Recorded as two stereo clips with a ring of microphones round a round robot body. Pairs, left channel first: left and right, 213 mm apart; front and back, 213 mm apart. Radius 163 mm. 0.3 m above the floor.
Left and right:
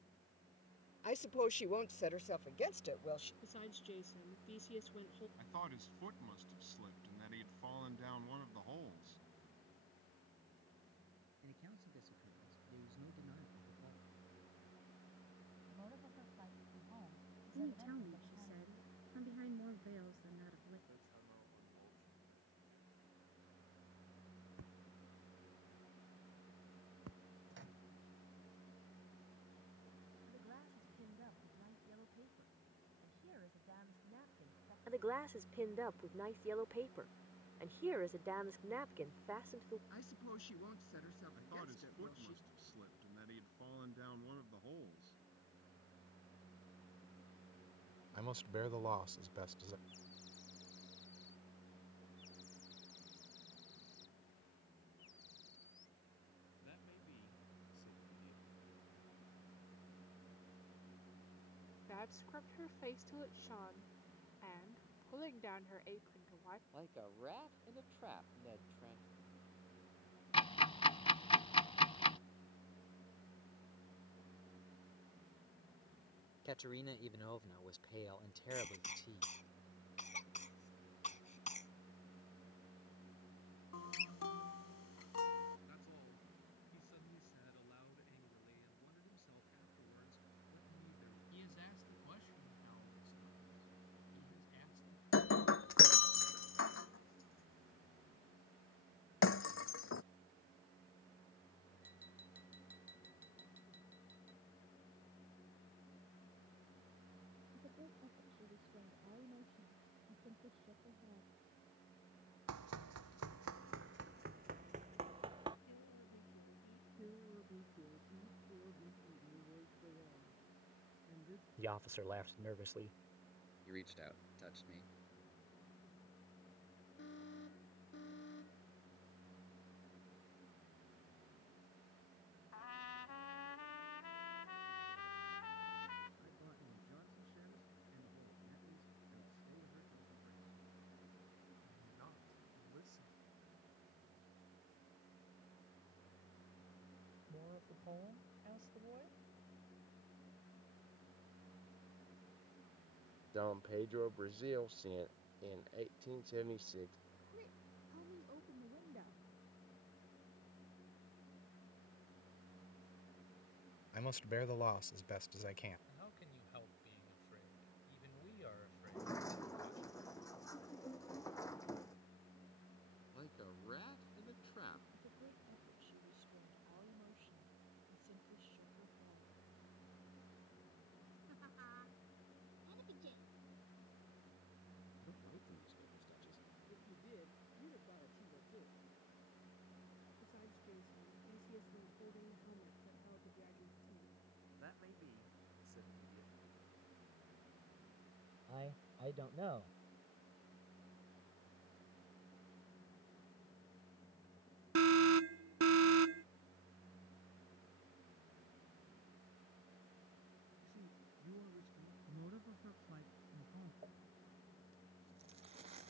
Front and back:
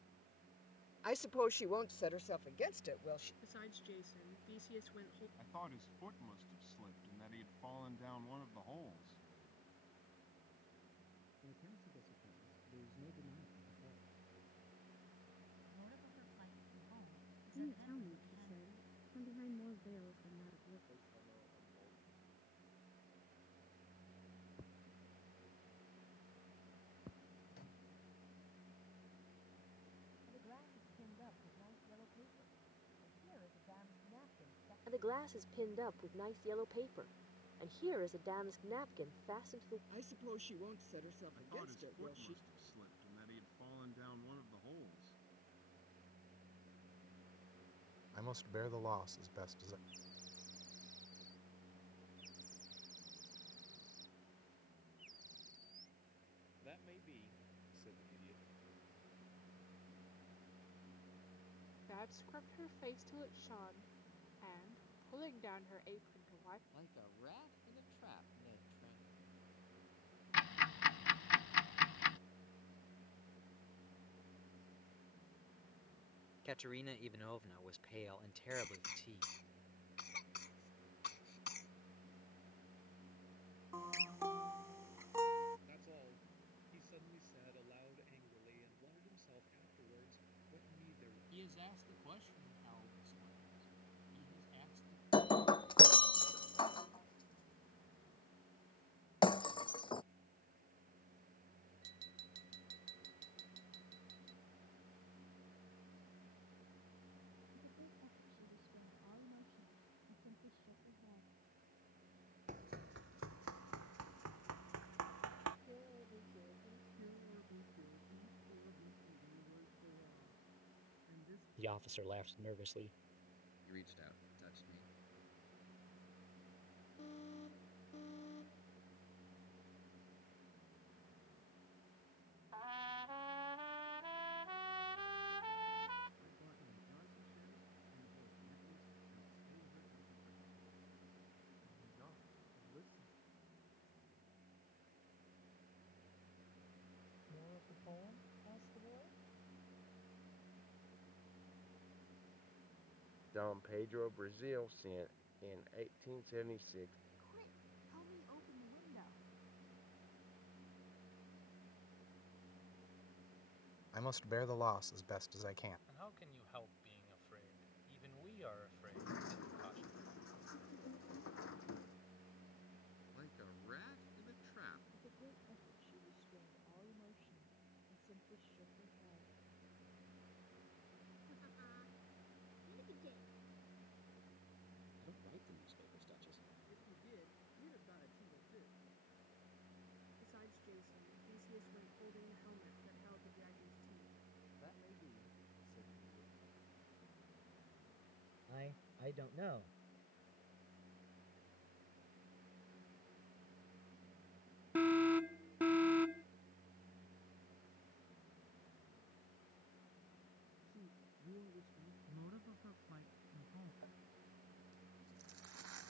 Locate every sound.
1.0 s a woman speaking: 95° left; by 3.3 s 30° left
3.4 s a woman speaking: 30° left
5.4 s a man speaking: 85° right
11.4 s a man speaking: 100° right
15.7 s a woman speaking: 165° right
17.6 s a woman speaking: 80° right
20.9 s hammering: 105° right
27.5 s a microwave: 60° right
30.3 s a woman speaking: 90° right
34.9 s a woman speaking: 150° right
39.9 s a woman speaking: 125° left
41.4 s a man speaking: 135° right
48.1 s a man speaking: 125° right
49.9 s a bird: 130° left
56.6 s a man speaking: 95° left
61.9 s a woman speaking: 40° left
66.7 s a man speaking: 10° right
70.3 s ticking: 25° left
76.5 s a man speaking: 80° left
78.5 s a cough: 35° left
83.7 s a guitar: 100° left
85.7 s a man speaking: 130° left
91.3 s a man speaking: 120° left
95.1 s breaking glass: 70° left
101.8 s tapping: 175° right
107.5 s a woman speaking: 160° right
112.5 s running footsteps: 110° right; by 115.6 s 165° right
115.7 s a woman speaking: 110° left
117.0 s a woman speaking: 175° right
121.6 s a man speaking: 160° right
123.7 s a man speaking: straight ahead
127.0 s an alarm: 60° left
132.5 s a trumpet: 110° left
136.2 s a man speaking: 135° right
141.6 s a man speaking: 95° right
147.3 s a woman speaking: 55° right
153.3 s a man speaking: 110° right
157.2 s a woman speaking: 150° right
163.9 s a man speaking: 65° left
165.9 s a man speaking: 85° left
168.9 s a sliding door: 15° left
173.1 s a man speaking: 25° left
174.9 s a woman speaking: 90° right
181.3 s laughter: 120° right
182.7 s a woman speaking: 115° right
185.0 s a man speaking: 145° left
186.7 s a woman speaking: 35° left
190.2 s a woman speaking: 155° left
194.6 s a man speaking: 75° right
198.5 s a man speaking: 150° right
204.8 s an alarm: 95° right
210.6 s a man speaking: 115° right
212.1 s a woman speaking: 140° right
213.8 s crumpling: 160° right